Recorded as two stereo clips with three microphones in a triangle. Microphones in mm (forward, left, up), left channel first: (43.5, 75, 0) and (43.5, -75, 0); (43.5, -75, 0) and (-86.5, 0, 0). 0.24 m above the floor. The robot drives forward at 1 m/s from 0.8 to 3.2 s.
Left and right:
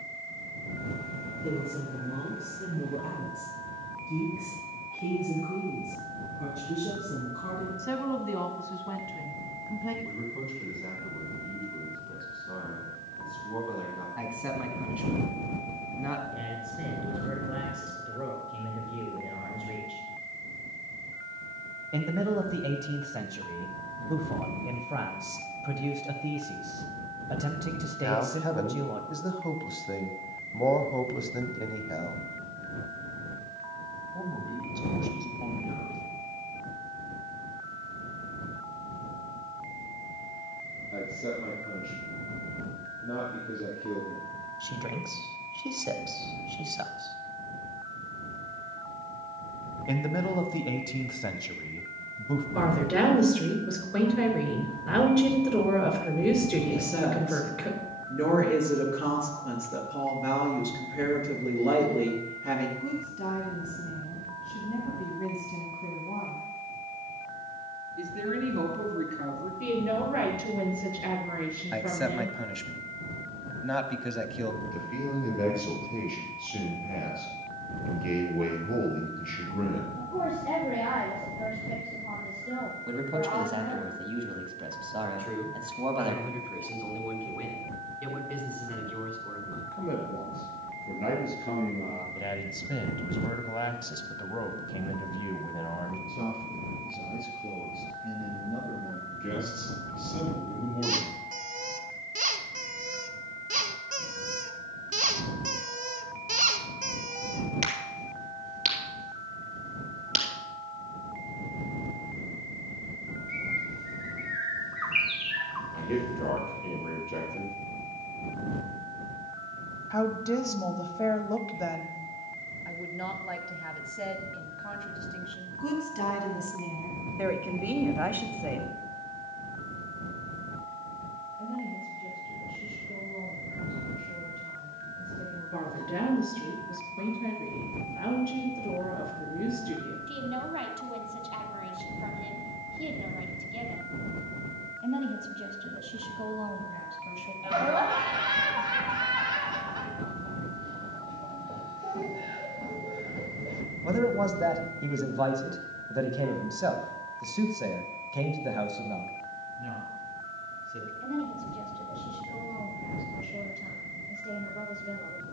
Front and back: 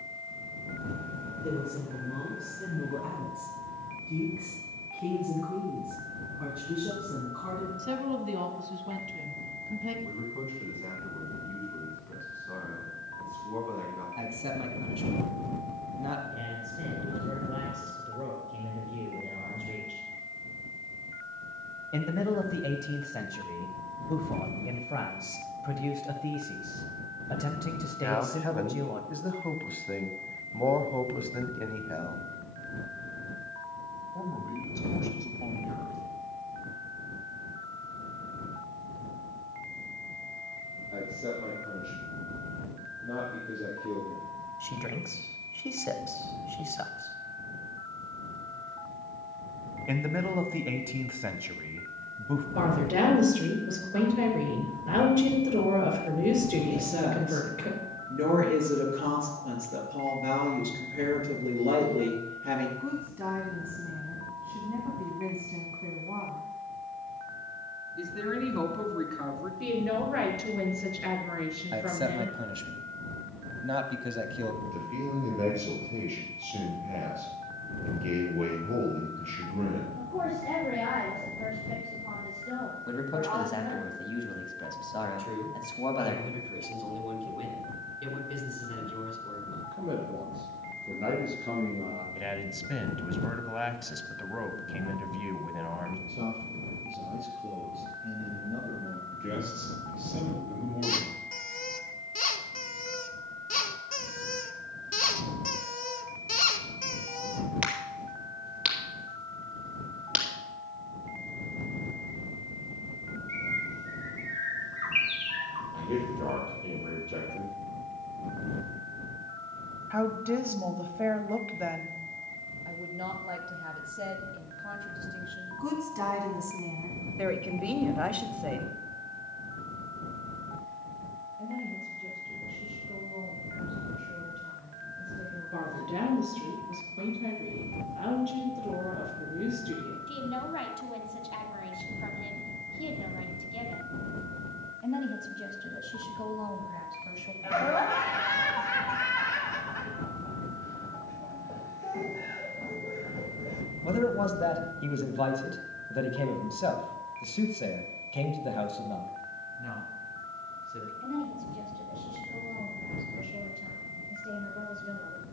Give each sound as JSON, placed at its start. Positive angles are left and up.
{"t": 1.4, "sound": "a woman speaking", "azimuth_deg": 40, "distance_m": 3.5}
{"t": 7.8, "sound": "a woman speaking", "azimuth_deg": 160, "distance_m": 1.5}
{"t": 10.1, "sound": "a man speaking", "azimuth_deg": 40, "distance_m": 2.5}
{"t": 14.2, "sound": "a man speaking", "azimuth_deg": -170, "distance_m": 2.0}
{"t": 16.3, "sound": "a man speaking", "azimuth_deg": -175, "distance_m": 3.5}
{"t": 21.9, "sound": "a man speaking", "azimuth_deg": -60, "distance_m": 1.0}
{"t": 28.0, "sound": "a man speaking", "azimuth_deg": 40, "distance_m": 1.1}
{"t": 34.1, "sound": "a man speaking", "azimuth_deg": -70, "distance_m": 1.6}
{"t": 40.9, "sound": "a man speaking", "azimuth_deg": 75, "distance_m": 6.0}
{"t": 44.6, "sound": "a man speaking", "azimuth_deg": -80, "distance_m": 1.0}
{"t": 49.9, "sound": "a man speaking", "azimuth_deg": 95, "distance_m": 1.0}
{"t": 52.5, "sound": "a woman speaking", "azimuth_deg": 175, "distance_m": 4.0}
{"t": 56.7, "sound": "a woman speaking", "azimuth_deg": 165, "distance_m": 4.0}
{"t": 62.8, "sound": "a woman speaking", "azimuth_deg": 75, "distance_m": 1.5}
{"t": 68.0, "sound": "a woman speaking", "azimuth_deg": -120, "distance_m": 2.5}
{"t": 69.6, "sound": "a woman speaking", "azimuth_deg": 60, "distance_m": 4.0}
{"t": 71.7, "sound": "a man speaking", "azimuth_deg": 175, "distance_m": 1.2}
{"t": 74.6, "sound": "a man speaking", "azimuth_deg": 110, "distance_m": 5.0}
{"t": 80.0, "sound": "a woman speaking", "azimuth_deg": 60, "distance_m": 4.5}
{"t": 82.9, "sound": "a man speaking", "azimuth_deg": -70, "distance_m": 1.5}
{"t": 85.2, "sound": "a man speaking", "azimuth_deg": 10, "distance_m": 2.5}
{"t": 89.7, "sound": "a man speaking", "azimuth_deg": 90, "distance_m": 3.5}
{"t": 92.2, "sound": "a man speaking", "azimuth_deg": 60, "distance_m": 1.1}
{"t": 96.1, "sound": "a man speaking", "azimuth_deg": 105, "distance_m": 3.5}
{"t": 99.1, "sound": "a man speaking", "azimuth_deg": 70, "distance_m": 5.5}
{"t": 100.8, "sound": "a squeak", "azimuth_deg": -60, "distance_m": 0.8}
{"t": 107.6, "sound": "a crack", "azimuth_deg": -130, "distance_m": 2.5}
{"t": 113.3, "sound": "a bird", "azimuth_deg": 180, "distance_m": 1.9}
{"t": 115.7, "sound": "a man speaking", "azimuth_deg": 90, "distance_m": 5.0}
{"t": 119.9, "sound": "a woman speaking", "azimuth_deg": 100, "distance_m": 1.0}
{"t": 122.7, "sound": "a woman speaking", "azimuth_deg": 170, "distance_m": 1.1}
{"t": 125.6, "sound": "a woman speaking", "azimuth_deg": 85, "distance_m": 2.5}
{"t": 127.2, "sound": "a woman speaking", "azimuth_deg": -140, "distance_m": 1.0}
{"t": 131.4, "sound": "a woman speaking", "azimuth_deg": 65, "distance_m": 6.0}
{"t": 135.5, "sound": "a woman speaking", "azimuth_deg": 110, "distance_m": 3.5}
{"t": 140.1, "sound": "a woman speaking", "azimuth_deg": -65, "distance_m": 1.7}
{"t": 144.8, "sound": "a woman speaking", "azimuth_deg": -80, "distance_m": 1.5}
{"t": 147.4, "sound": "laughter", "azimuth_deg": -80, "distance_m": 1.7}
{"t": 153.8, "sound": "a man speaking", "azimuth_deg": -40, "distance_m": 1.1}
{"t": 159.6, "sound": "a man speaking", "azimuth_deg": -90, "distance_m": 2.0}
{"t": 161.0, "sound": "a woman speaking", "azimuth_deg": 125, "distance_m": 5.0}